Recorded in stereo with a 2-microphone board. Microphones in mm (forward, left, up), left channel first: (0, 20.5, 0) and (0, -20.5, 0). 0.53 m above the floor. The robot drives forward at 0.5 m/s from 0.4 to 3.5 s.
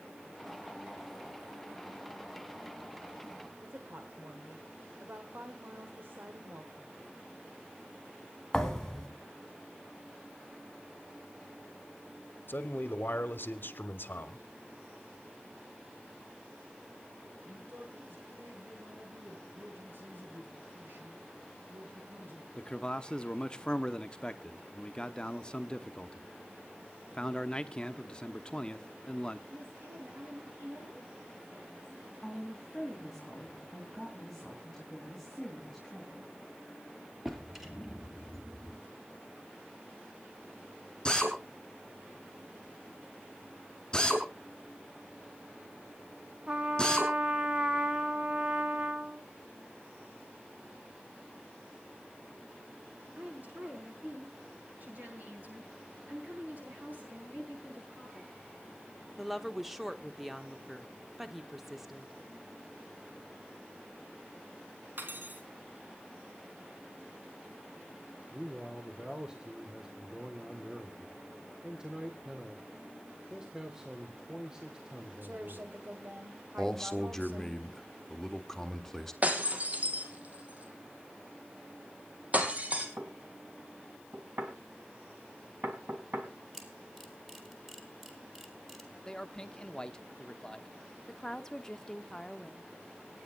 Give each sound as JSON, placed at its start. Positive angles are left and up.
{"t": 3.6, "sound": "a woman speaking", "side_deg": -65, "distance_m": 1.6}
{"t": 8.5, "sound": "a thud", "side_deg": 15, "distance_m": 1.7}
{"t": 12.5, "sound": "a man speaking", "side_deg": 55, "distance_m": 1.2}
{"t": 17.4, "sound": "a man speaking", "side_deg": -60, "distance_m": 9.0}
{"t": 22.6, "sound": "a man speaking", "side_deg": 20, "distance_m": 0.8}
{"t": 29.5, "sound": "a woman speaking", "side_deg": -80, "distance_m": 6.0}
{"t": 32.2, "sound": "a woman speaking", "side_deg": 0, "distance_m": 4.0}
{"t": 37.2, "sound": "a drawer", "side_deg": -5, "distance_m": 2.0}
{"t": 41.0, "sound": "a drill", "side_deg": 15, "distance_m": 6.0}
{"t": 46.5, "sound": "a trumpet", "side_deg": -30, "distance_m": 1.2}
{"t": 53.1, "sound": "a woman speaking", "side_deg": -40, "distance_m": 9.5}
{"t": 59.2, "sound": "a woman speaking", "side_deg": -5, "distance_m": 1.1}
{"t": 65.0, "sound": "cutlery clinking", "side_deg": -55, "distance_m": 3.5}
{"t": 68.3, "sound": "a man speaking", "side_deg": -20, "distance_m": 2.0}
{"t": 75.2, "sound": "a woman speaking", "side_deg": -55, "distance_m": 2.5}
{"t": 76.6, "sound": "a man speaking", "side_deg": 10, "distance_m": 1.5}
{"t": 79.2, "sound": "breaking glass", "side_deg": -35, "distance_m": 3.0}
{"t": 83.0, "sound": "knocking", "side_deg": -65, "distance_m": 3.0}
{"t": 86.5, "sound": "a camera shutter", "side_deg": -5, "distance_m": 2.5}
{"t": 89.0, "sound": "a man speaking", "side_deg": 15, "distance_m": 1.0}
{"t": 91.1, "sound": "a woman speaking", "side_deg": 15, "distance_m": 0.9}